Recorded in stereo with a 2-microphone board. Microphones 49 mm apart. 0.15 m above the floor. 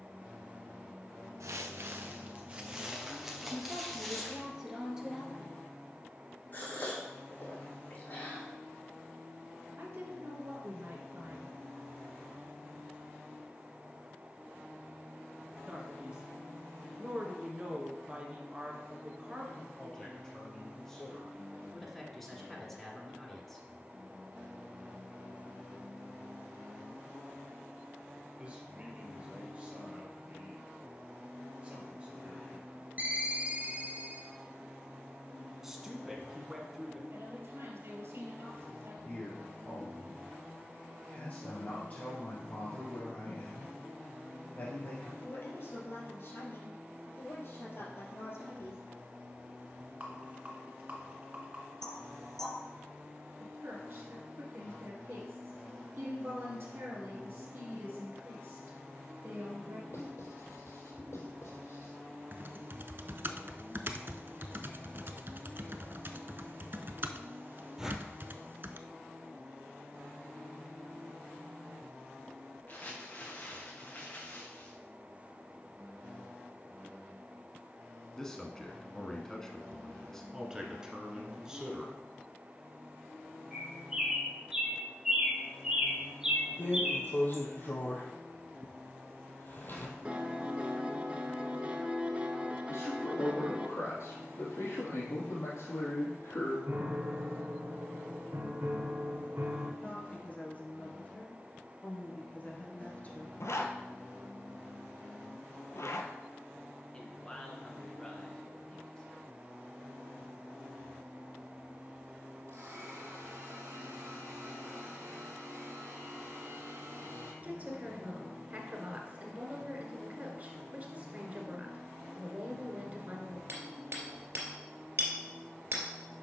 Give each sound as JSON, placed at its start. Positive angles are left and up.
{"t": 1.4, "sound": "footsteps", "side_deg": -80, "distance_m": 1.1}
{"t": 3.4, "sound": "a woman speaking", "side_deg": -15, "distance_m": 2.0}
{"t": 6.5, "sound": "a gasp", "side_deg": 40, "distance_m": 4.5}
{"t": 9.8, "sound": "a woman speaking", "side_deg": -60, "distance_m": 2.0}
{"t": 15.7, "sound": "a man speaking", "side_deg": -25, "distance_m": 2.5}
{"t": 19.8, "sound": "a man speaking", "side_deg": 15, "distance_m": 2.5}
{"t": 21.7, "sound": "a man speaking", "side_deg": 5, "distance_m": 1.6}
{"t": 28.4, "sound": "a man speaking", "side_deg": -25, "distance_m": 3.0}
{"t": 33.0, "sound": "a ringtone", "side_deg": -35, "distance_m": 0.9}
{"t": 35.6, "sound": "a man speaking", "side_deg": -10, "distance_m": 1.7}
{"t": 37.1, "sound": "a woman speaking", "side_deg": -55, "distance_m": 2.5}
{"t": 39.0, "sound": "a man speaking", "side_deg": 30, "distance_m": 2.5}
{"t": 45.2, "sound": "a woman speaking", "side_deg": 55, "distance_m": 3.0}
{"t": 50.0, "sound": "a rattle", "side_deg": -35, "distance_m": 2.0}
{"t": 51.8, "sound": "knocking", "side_deg": 10, "distance_m": 2.0}
{"t": 53.4, "sound": "a woman speaking", "side_deg": -50, "distance_m": 1.7}
{"t": 59.9, "sound": "writing", "side_deg": 70, "distance_m": 4.0}
{"t": 62.3, "sound": "typing on a keyboard", "side_deg": -50, "distance_m": 0.6}
{"t": 67.8, "sound": "a whoosh", "side_deg": -10, "distance_m": 1.0}
{"t": 72.7, "sound": "crumpling", "side_deg": 40, "distance_m": 3.5}
{"t": 78.1, "sound": "a man speaking", "side_deg": 10, "distance_m": 1.2}
{"t": 80.3, "sound": "a man speaking", "side_deg": -15, "distance_m": 1.9}
{"t": 83.5, "sound": "a bird", "side_deg": -10, "distance_m": 1.7}
{"t": 86.6, "sound": "a drawer", "side_deg": 45, "distance_m": 1.8}
{"t": 90.0, "sound": "a piano", "side_deg": -30, "distance_m": 0.9}
{"t": 92.7, "sound": "a man speaking", "side_deg": 70, "distance_m": 4.0}
{"t": 96.7, "sound": "a piano", "side_deg": -50, "distance_m": 1.6}
{"t": 99.8, "sound": "a woman speaking", "side_deg": 30, "distance_m": 2.0}
{"t": 103.4, "sound": "a zipper", "side_deg": 70, "distance_m": 1.0}
{"t": 106.9, "sound": "a man speaking", "side_deg": 15, "distance_m": 2.0}
{"t": 112.5, "sound": "a blender", "side_deg": -70, "distance_m": 1.7}
{"t": 117.4, "sound": "a woman speaking", "side_deg": -35, "distance_m": 1.8}
{"t": 123.5, "sound": "hammering", "side_deg": -60, "distance_m": 2.5}